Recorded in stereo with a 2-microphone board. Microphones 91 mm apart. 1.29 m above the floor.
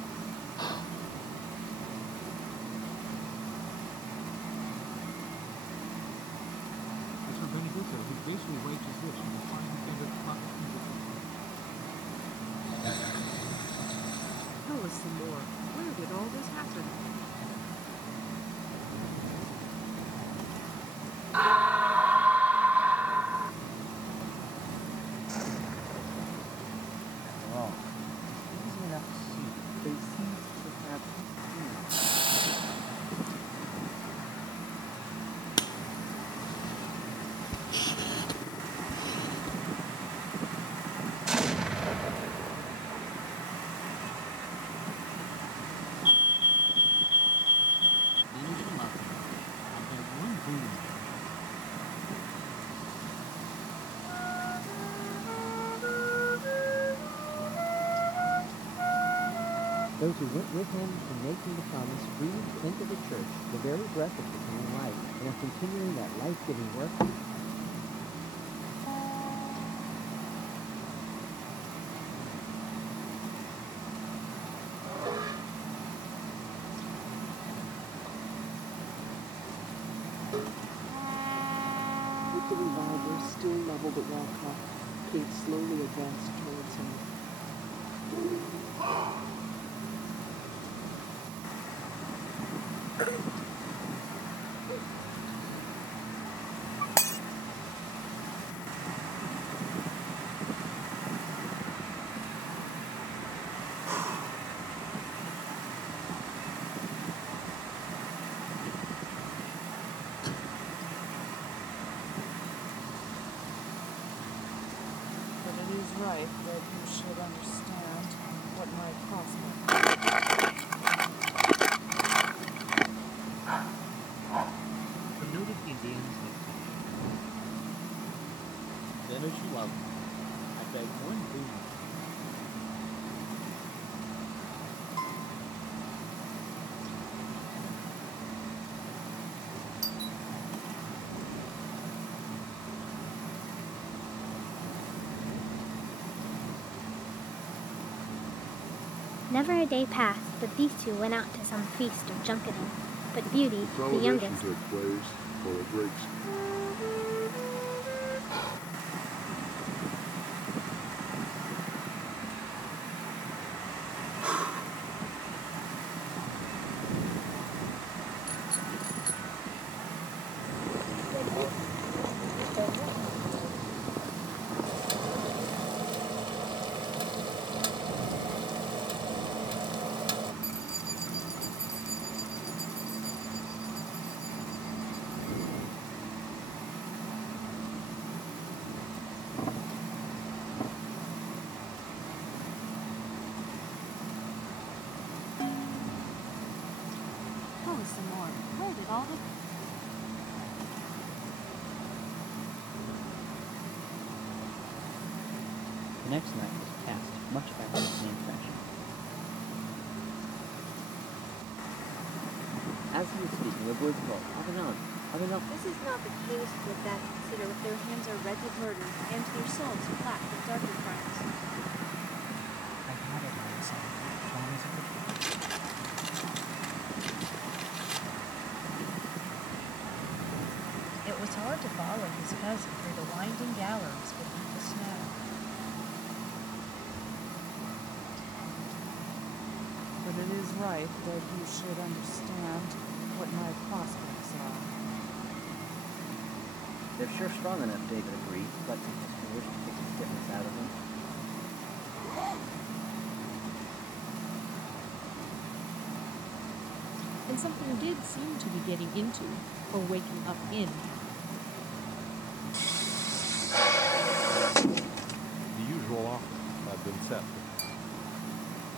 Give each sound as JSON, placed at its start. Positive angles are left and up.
{"t": 0.6, "sound": "whispering", "side_deg": 50}
{"t": 7.3, "sound": "a man speaking", "side_deg": 80}
{"t": 12.6, "sound": "a toilet flushing", "side_deg": 60}
{"t": 14.7, "sound": "a woman speaking", "side_deg": 25}
{"t": 21.3, "sound": "a scream", "side_deg": -20}
{"t": 25.3, "sound": "an explosion", "side_deg": 5}
{"t": 27.2, "sound": "a man speaking", "side_deg": 10}
{"t": 29.8, "sound": "a man speaking", "side_deg": 0}
{"t": 31.9, "sound": "a hiss", "side_deg": -70}
{"t": 35.6, "sound": "writing", "side_deg": 50}
{"t": 41.3, "sound": "an explosion", "side_deg": -10}
{"t": 46.0, "sound": "a fire alarm", "side_deg": 55}
{"t": 48.3, "sound": "a man speaking", "side_deg": 70}
{"t": 54.0, "sound": "a flute", "side_deg": 35}
{"t": 60.0, "sound": "a man speaking", "side_deg": 50}
{"t": 67.0, "sound": "a door slam", "side_deg": 45}
{"t": 68.9, "sound": "a guitar", "side_deg": 50}
{"t": 74.8, "sound": "dishes clattering", "side_deg": -50}
{"t": 80.9, "sound": "a trumpet", "side_deg": -75}
{"t": 82.3, "sound": "a woman speaking", "side_deg": -70}
{"t": 88.1, "sound": "a shout", "side_deg": -70}
{"t": 93.0, "sound": "a baby crying", "side_deg": 60}
{"t": 97.0, "sound": "breaking glass", "side_deg": 30}
{"t": 103.8, "sound": "breathing", "side_deg": -25}
{"t": 110.2, "sound": "a microwave", "side_deg": 50}
{"t": 115.5, "sound": "a woman speaking", "side_deg": 75}
{"t": 119.7, "sound": "crumpling", "side_deg": 5}
{"t": 123.5, "sound": "a whoosh", "side_deg": -5}
{"t": 125.2, "sound": "a man speaking", "side_deg": 15}
{"t": 129.1, "sound": "a man speaking", "side_deg": 70}
{"t": 135.0, "sound": "a guitar", "side_deg": 50}
{"t": 139.8, "sound": "a doorbell", "side_deg": -40}
{"t": 149.3, "sound": "a woman speaking", "side_deg": 15}
{"t": 153.6, "sound": "a man speaking", "side_deg": 15}
{"t": 156.2, "sound": "a flute", "side_deg": 15}
{"t": 158.3, "sound": "whispering", "side_deg": 40}
{"t": 164.2, "sound": "breathing", "side_deg": -15}
{"t": 168.3, "sound": "a bicycle bell", "side_deg": 50}
{"t": 170.4, "sound": "footsteps", "side_deg": -30}
{"t": 174.7, "sound": "boiling", "side_deg": -70}
{"t": 180.4, "sound": "keys jangling", "side_deg": 35}
{"t": 189.3, "sound": "a crack", "side_deg": 75}
{"t": 195.4, "sound": "dishes clattering", "side_deg": 75}
{"t": 197.6, "sound": "a woman speaking", "side_deg": 50}
{"t": 206.0, "sound": "a man speaking", "side_deg": -70}
{"t": 207.7, "sound": "a snare drum", "side_deg": 50}
{"t": 212.9, "sound": "a man speaking", "side_deg": -85}
{"t": 215.5, "sound": "a woman speaking", "side_deg": 5}
{"t": 217.6, "sound": "a woman speaking", "side_deg": 10}
{"t": 222.9, "sound": "a man speaking", "side_deg": -30}
{"t": 225.1, "sound": "tearing paper", "side_deg": -5}
{"t": 231.1, "sound": "a woman speaking", "side_deg": -5}
{"t": 236.8, "sound": "a child speaking", "side_deg": -75}
{"t": 240.1, "sound": "a woman speaking", "side_deg": -40}
{"t": 247.0, "sound": "a man speaking", "side_deg": -30}
{"t": 251.8, "sound": "a zipper", "side_deg": 0}
{"t": 257.3, "sound": "a woman speaking", "side_deg": -75}
{"t": 262.5, "sound": "a pop", "side_deg": 30}
{"t": 265.6, "sound": "a man speaking", "side_deg": 20}
{"t": 267.6, "sound": "a bell", "side_deg": 20}